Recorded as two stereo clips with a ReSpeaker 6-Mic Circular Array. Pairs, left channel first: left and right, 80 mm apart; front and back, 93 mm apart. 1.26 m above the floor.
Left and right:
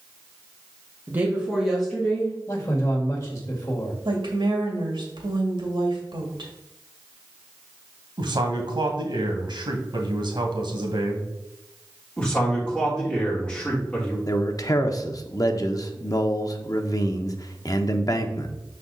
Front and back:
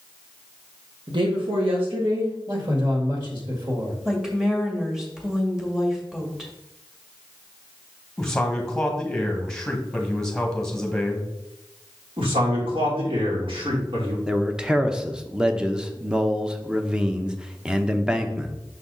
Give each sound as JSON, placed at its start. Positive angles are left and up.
{"t": 1.1, "sound": "a woman speaking", "azimuth_deg": -150, "distance_m": 1.4}
{"t": 2.5, "sound": "a man speaking", "azimuth_deg": 145, "distance_m": 1.8}
{"t": 4.0, "sound": "a woman speaking", "azimuth_deg": -95, "distance_m": 1.9}
{"t": 8.2, "sound": "a man speaking", "azimuth_deg": -85, "distance_m": 1.6}
{"t": 12.2, "sound": "a man speaking", "azimuth_deg": 170, "distance_m": 3.0}
{"t": 14.3, "sound": "a man speaking", "azimuth_deg": 105, "distance_m": 0.7}